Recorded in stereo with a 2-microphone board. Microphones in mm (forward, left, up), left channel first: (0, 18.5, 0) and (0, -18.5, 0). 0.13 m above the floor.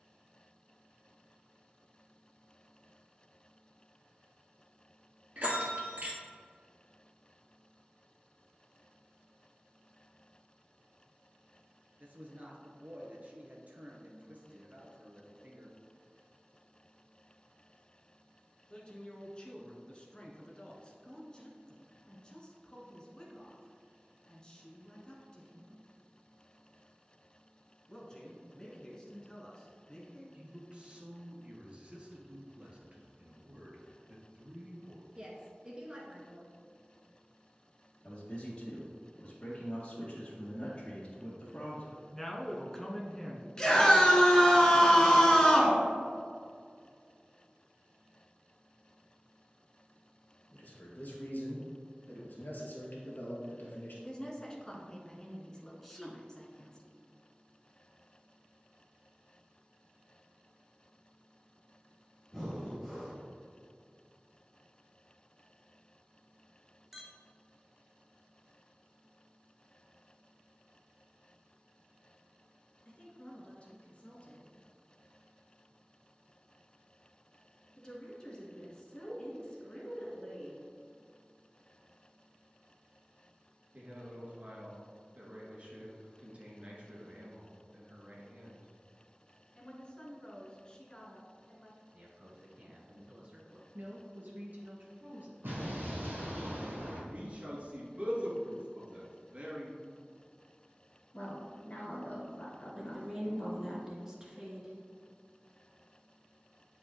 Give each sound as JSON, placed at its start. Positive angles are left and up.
{"t": 5.4, "sound": "a bell", "side_deg": -55, "distance_m": 1.9}
{"t": 12.0, "sound": "a man speaking", "side_deg": -50, "distance_m": 1.6}
{"t": 18.7, "sound": "a man speaking", "side_deg": 30, "distance_m": 1.2}
{"t": 21.0, "sound": "a woman speaking", "side_deg": 20, "distance_m": 1.1}
{"t": 27.9, "sound": "a man speaking", "side_deg": 20, "distance_m": 1.6}
{"t": 30.3, "sound": "a man speaking", "side_deg": -35, "distance_m": 2.0}
{"t": 35.1, "sound": "a woman speaking", "side_deg": -30, "distance_m": 2.0}
{"t": 38.0, "sound": "a man speaking", "side_deg": 35, "distance_m": 2.0}
{"t": 42.1, "sound": "a man speaking", "side_deg": 10, "distance_m": 1.1}
{"t": 43.6, "sound": "a scream", "side_deg": 20, "distance_m": 1.4}
{"t": 50.5, "sound": "a man speaking", "side_deg": 60, "distance_m": 2.0}
{"t": 54.0, "sound": "a woman speaking", "side_deg": 20, "distance_m": 1.1}
{"t": 55.8, "sound": "a woman speaking", "side_deg": 5, "distance_m": 1.2}
{"t": 62.3, "sound": "breathing", "side_deg": -5, "distance_m": 2.0}
{"t": 66.9, "sound": "a clink", "side_deg": -10, "distance_m": 1.0}
{"t": 72.8, "sound": "a woman speaking", "side_deg": 35, "distance_m": 2.0}
{"t": 77.8, "sound": "a woman speaking", "side_deg": 25, "distance_m": 1.7}
{"t": 83.7, "sound": "a man speaking", "side_deg": -45, "distance_m": 2.0}
{"t": 89.5, "sound": "a woman speaking", "side_deg": 25, "distance_m": 1.3}
{"t": 91.9, "sound": "a man speaking", "side_deg": -35, "distance_m": 1.5}
{"t": 93.7, "sound": "a woman speaking", "side_deg": -55, "distance_m": 1.8}
{"t": 95.4, "sound": "an explosion", "side_deg": -75, "distance_m": 2.5}
{"t": 97.1, "sound": "a man speaking", "side_deg": -40, "distance_m": 2.0}
{"t": 101.1, "sound": "a woman speaking", "side_deg": 45, "distance_m": 1.6}
{"t": 102.8, "sound": "a woman speaking", "side_deg": -20, "distance_m": 2.0}